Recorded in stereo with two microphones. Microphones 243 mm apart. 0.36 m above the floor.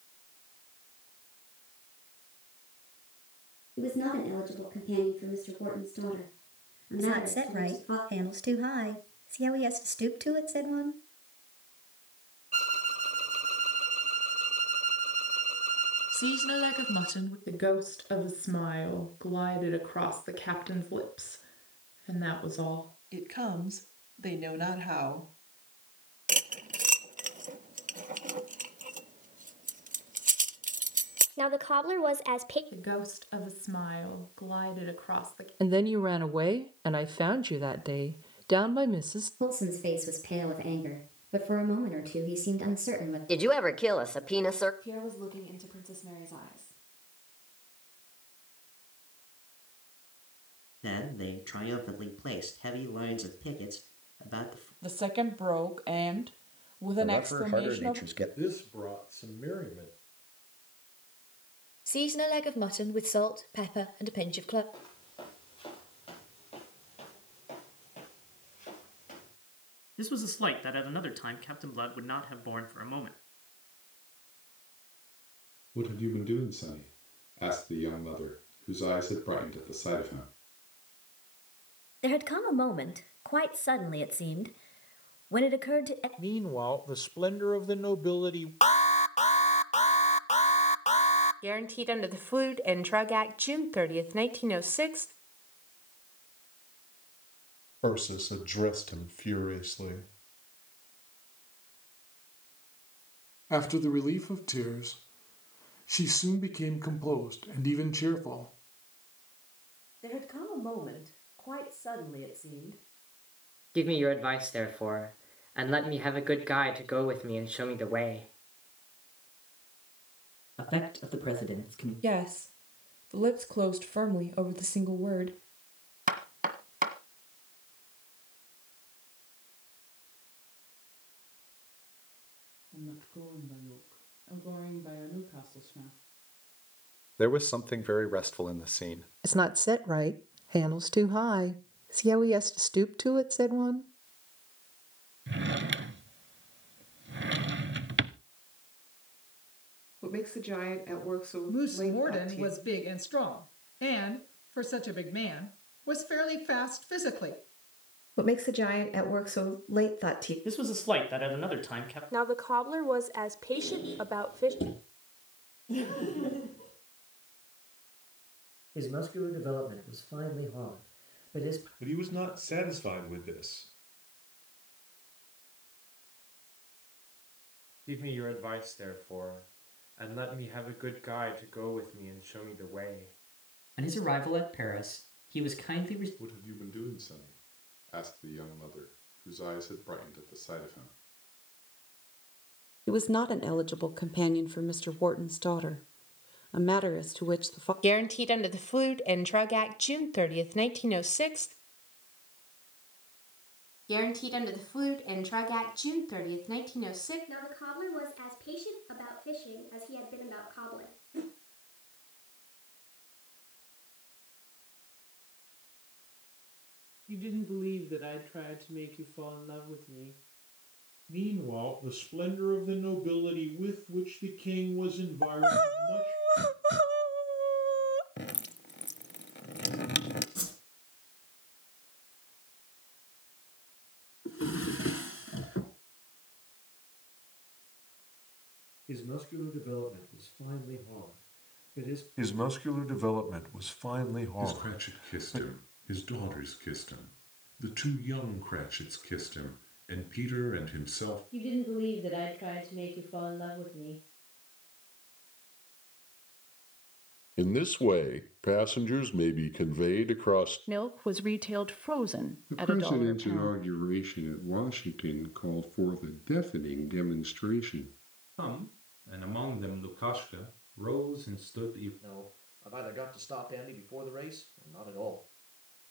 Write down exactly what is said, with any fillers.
He was not an eligible companion for Mister Wharton's daughter. It's not set right. Handle's too high. See how he has to stoop to it, said one. Seizing a leg of mutton with the ghost of a smile glided across the captain's lips, and that was all. It comes, they know not how. Now the cobbler was as pig. The ghost of a smile glided across the... And then you ran away, and I found you that day, down by Missus Wilson's face was pale with anger, but for a moment or two he seemed uncertain what... Did you ever kill a subpoena, sir? Pierre was looking into Princess Mary's eyes. Then they triumphantly placed heavy lines of pickets about the... The second broke, and, with an exclamation of... Get... This brought some merriment. Season a leg of mutton with salt, pepper, and a pinch of clove. This was a slight that at another time Captain Blood would not have borne for a moment. What have you been doing, Sonny? Asked the young mother, whose eyes had brightened at the sight of him. There had come a moment, quite suddenly it seemed, when it occurred to... Meanwhile, the splendor of the nobility... Guaranteed under the Food and Drug Act, June thirtieth, nineteen oh six. Ursus addressed him furiously. After the relief of tears, she soon became composed and even cheerful. There had come a moment, quite suddenly it seemed. Give me your advice, therefore, and let me have a good guide to go with me and show me the way. Effect of the President's communication. Yes. The lips closed firmly over the single word. I'm not going by York. I'm going by a Newcastle now. There was something very restful in the scene. It's not set right. Handle's too high. See how he has to stoop to it, said one. What makes the giant at work so... Moose Warden was big and strong, and, for such a big man, was fairly fast physically. What makes the giant at work so late, thought T. This was a slight that at another time kept... Now the cobbler was as patient about fish... His muscular development was finely hard, but his... But he was not satisfied with this. Give me your advice, therefore, and let me have a good guide to go with me and show me the way. On his arrival at Paris, he was kindly... Re- what have you been doing, Sonny? Asked the young mother, whose eyes had brightened at the sight of him. He was not an eligible companion for Mister Wharton's daughter, a matter as to which the... Fa- Guaranteed under the Food and Drug Act, June thirtieth, nineteen oh six. Guaranteed under the Food and Drug Act, June thirtieth, nineteen oh six. Now the cobbler was as patient about fishing as he had been about cobbling. You didn't believe that I tried to make you fall in love with me. Meanwhile, the splendor of the nobility with which the king was environed much... His muscular development was finely hard, but his... His muscular development was finely hard. His Cratchit kissed him. His daughters kissed him. The two young Cratchits kissed him, and Peter and himself... You didn't believe that I tried to make you fall in love with me. In this way, passengers may be conveyed across... Milk was retailed frozen at a dollar a pound. The president's inauguration at Washington called forth a deafening demonstration. Some, and among them Lukashka, rose and stood... No, I've either got to stop Andy before the race, or not at all.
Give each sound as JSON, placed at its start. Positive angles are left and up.
{"t": 3.8, "sound": "a woman speaking", "side_deg": 35, "distance_m": 9.0}
{"t": 7.0, "sound": "a woman speaking", "side_deg": -45, "distance_m": 3.0}
{"t": 12.5, "sound": "a violin", "side_deg": -30, "distance_m": 1.1}
{"t": 16.1, "sound": "a woman speaking", "side_deg": 65, "distance_m": 1.8}
{"t": 17.5, "sound": "a woman speaking", "side_deg": 50, "distance_m": 5.0}
{"t": 23.1, "sound": "a woman speaking", "side_deg": -40, "distance_m": 2.5}
{"t": 26.3, "sound": "cutlery clinking", "side_deg": -35, "distance_m": 0.6}
{"t": 31.4, "sound": "a woman speaking", "side_deg": -25, "distance_m": 1.0}
{"t": 32.7, "sound": "a woman speaking", "side_deg": 55, "distance_m": 2.5}
{"t": 35.6, "sound": "a woman speaking", "side_deg": -20, "distance_m": 1.0}
{"t": 39.4, "sound": "a woman speaking", "side_deg": -35, "distance_m": 3.5}
{"t": 43.3, "sound": "a woman speaking", "side_deg": 5, "distance_m": 1.3}
{"t": 44.8, "sound": "a woman speaking", "side_deg": 15, "distance_m": 8.5}
{"t": 50.8, "sound": "a man speaking", "side_deg": 70, "distance_m": 3.0}
{"t": 54.8, "sound": "a woman speaking", "side_deg": -25, "distance_m": 1.8}
{"t": 57.0, "sound": "a man speaking", "side_deg": -45, "distance_m": 1.8}
{"t": 58.4, "sound": "a man speaking", "side_deg": 10, "distance_m": 6.5}
{"t": 61.9, "sound": "a woman speaking", "side_deg": 35, "distance_m": 1.4}
{"t": 64.7, "sound": "footsteps", "side_deg": 15, "distance_m": 9.5}
{"t": 70.0, "sound": "a man speaking", "side_deg": 70, "distance_m": 2.5}
{"t": 75.8, "sound": "a man speaking", "side_deg": 25, "distance_m": 6.5}
{"t": 82.0, "sound": "a woman speaking", "side_deg": 45, "distance_m": 1.4}
{"t": 86.2, "sound": "a man speaking", "side_deg": 15, "distance_m": 1.0}
{"t": 88.6, "sound": "an alarm", "side_deg": 30, "distance_m": 0.5}
{"t": 91.4, "sound": "a woman speaking", "side_deg": -10, "distance_m": 1.5}
{"t": 97.8, "sound": "a man speaking", "side_deg": 35, "distance_m": 2.5}
{"t": 103.5, "sound": "a man speaking", "side_deg": 15, "distance_m": 3.0}
{"t": 110.0, "sound": "a woman speaking", "side_deg": 15, "distance_m": 6.0}
{"t": 113.8, "sound": "a man speaking", "side_deg": -5, "distance_m": 4.0}
{"t": 120.6, "sound": "a man speaking", "side_deg": 20, "distance_m": 6.5}
{"t": 122.0, "sound": "a woman speaking", "side_deg": -35, "distance_m": 1.6}
{"t": 126.1, "sound": "knocking", "side_deg": -35, "distance_m": 1.8}
{"t": 132.7, "sound": "a woman speaking", "side_deg": -15, "distance_m": 7.5}
{"t": 137.2, "sound": "a man speaking", "side_deg": 5, "distance_m": 1.0}
{"t": 139.2, "sound": "a woman speaking", "side_deg": -20, "distance_m": 0.8}
{"t": 145.3, "sound": "a drawer", "side_deg": -50, "distance_m": 0.6}
{"t": 150.0, "sound": "a woman speaking", "side_deg": 5, "distance_m": 7.0}
{"t": 151.5, "sound": "a woman speaking", "side_deg": 60, "distance_m": 2.0}
{"t": 158.2, "sound": "a woman speaking", "side_deg": 50, "distance_m": 1.6}
{"t": 160.4, "sound": "a man speaking", "side_deg": 5, "distance_m": 7.5}
{"t": 162.1, "sound": "a woman speaking", "side_deg": -15, "distance_m": 1.2}
{"t": 163.6, "sound": "a squeak", "side_deg": 50, "distance_m": 8.5}
{"t": 165.7, "sound": "laughter", "side_deg": 30, "distance_m": 3.5}
{"t": 168.8, "sound": "a man speaking", "side_deg": -15, "distance_m": 8.0}
{"t": 171.8, "sound": "a man speaking", "side_deg": -40, "distance_m": 6.5}
{"t": 177.9, "sound": "a man speaking", "side_deg": -10, "distance_m": 6.5}
{"t": 183.8, "sound": "a man speaking", "side_deg": 40, "distance_m": 3.0}
{"t": 186.2, "sound": "a man speaking", "side_deg": 20, "distance_m": 6.5}
{"t": 192.9, "sound": "a woman speaking", "side_deg": 20, "distance_m": 0.9}
{"t": 197.8, "sound": "a woman speaking", "side_deg": 30, "distance_m": 1.1}
{"t": 203.9, "sound": "a woman speaking", "side_deg": 15, "distance_m": 4.5}
{"t": 207.3, "sound": "a woman speaking", "side_deg": 70, "distance_m": 6.0}
{"t": 211.1, "sound": "a whoosh", "side_deg": -45, "distance_m": 5.5}
{"t": 217.1, "sound": "a woman speaking", "side_deg": -10, "distance_m": 9.5}
{"t": 221.1, "sound": "a man speaking", "side_deg": -40, "distance_m": 3.5}
{"t": 225.2, "sound": "crying", "side_deg": -50, "distance_m": 0.6}
{"t": 228.2, "sound": "dripping", "side_deg": 45, "distance_m": 0.9}
{"t": 230.3, "sound": "a whoosh", "side_deg": 65, "distance_m": 3.0}
{"t": 234.2, "sound": "a drawer", "side_deg": 60, "distance_m": 1.5}
{"t": 238.9, "sound": "a man speaking", "side_deg": 45, "distance_m": 8.0}
{"t": 242.2, "sound": "a man speaking", "side_deg": 0, "distance_m": 2.5}
{"t": 244.4, "sound": "a man speaking", "side_deg": 40, "distance_m": 5.0}
{"t": 251.3, "sound": "a woman speaking", "side_deg": 30, "distance_m": 7.5}
{"t": 257.4, "sound": "a man speaking", "side_deg": 35, "distance_m": 1.0}
{"t": 260.7, "sound": "a woman speaking", "side_deg": -5, "distance_m": 1.0}
{"t": 262.5, "sound": "a man speaking", "side_deg": 60, "distance_m": 2.5}
{"t": 268.4, "sound": "a man speaking", "side_deg": -70, "distance_m": 3.5}
{"t": 272.0, "sound": "a man speaking", "side_deg": -15, "distance_m": 6.0}